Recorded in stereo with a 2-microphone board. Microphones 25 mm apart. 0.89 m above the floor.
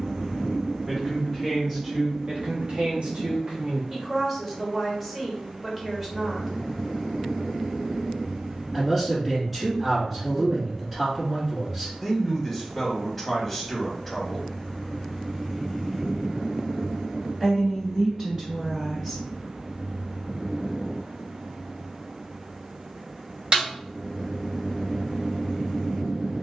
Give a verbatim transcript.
It contains two. It contains two communities. He crosses the wide sea, but cares not. I must have been two hours hallooing at the top of my voice. They knew this fellow would try to stir up trouble. Agony leaped into her eyes.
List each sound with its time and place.
0.9 s a man speaking: 15° right (ahead or behind), 0.7 m; by 2.2 s centre (ahead or behind), 1.3 m
2.3 s a man speaking: 45° right (ahead or behind), 1.1 m
3.9 s a woman speaking: 10° right (ahead or behind), 1.2 m
8.7 s a man speaking: 5° left (ahead or behind), 1.8 m
12.0 s a man speaking: centre (ahead or behind), 1.4 m
17.4 s a woman speaking: 20° right (ahead or behind), 1.5 m
23.5 s a snare drum: 40° right (ahead or behind), 1.9 m